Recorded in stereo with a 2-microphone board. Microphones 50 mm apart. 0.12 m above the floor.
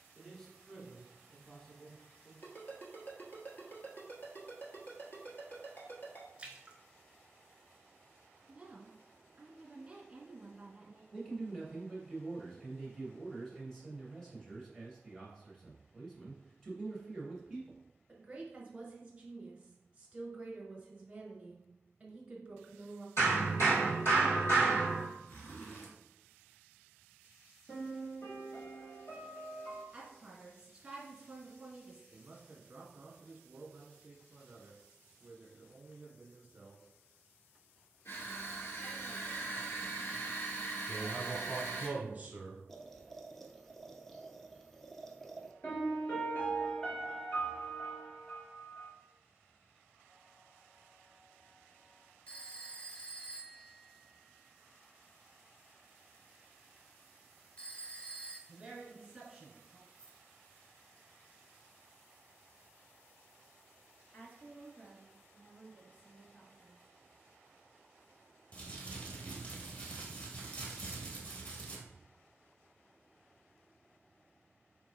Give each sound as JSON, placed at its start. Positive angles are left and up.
{"t": 0.1, "sound": "a man speaking", "side_deg": 10, "distance_m": 1.2}
{"t": 2.4, "sound": "a ringtone", "side_deg": 45, "distance_m": 1.3}
{"t": 6.4, "sound": "a splash", "side_deg": -25, "distance_m": 0.8}
{"t": 8.5, "sound": "a woman speaking", "side_deg": -25, "distance_m": 1.3}
{"t": 11.1, "sound": "a man speaking", "side_deg": 10, "distance_m": 1.6}
{"t": 18.1, "sound": "a woman speaking", "side_deg": -20, "distance_m": 1.3}
{"t": 23.2, "sound": "hammering", "side_deg": 70, "distance_m": 2.5}
{"t": 25.2, "sound": "a zipper", "side_deg": 40, "distance_m": 1.5}
{"t": 27.7, "sound": "a piano", "side_deg": 65, "distance_m": 1.6}
{"t": 29.9, "sound": "a woman speaking", "side_deg": -25, "distance_m": 1.8}
{"t": 32.1, "sound": "a man speaking", "side_deg": -30, "distance_m": 1.2}
{"t": 38.0, "sound": "crushing", "side_deg": 55, "distance_m": 1.7}
{"t": 40.9, "sound": "a man speaking", "side_deg": -30, "distance_m": 1.3}
{"t": 42.7, "sound": "boiling", "side_deg": 5, "distance_m": 0.6}
{"t": 45.6, "sound": "a piano", "side_deg": 40, "distance_m": 1.8}
{"t": 52.3, "sound": "a phone ringing", "side_deg": 25, "distance_m": 0.7}
{"t": 58.5, "sound": "a man speaking", "side_deg": -15, "distance_m": 1.9}
{"t": 59.9, "sound": "a dropped coin", "side_deg": 15, "distance_m": 1.3}
{"t": 64.1, "sound": "a woman speaking", "side_deg": 35, "distance_m": 1.4}
{"t": 68.5, "sound": "crumpling", "side_deg": 35, "distance_m": 1.3}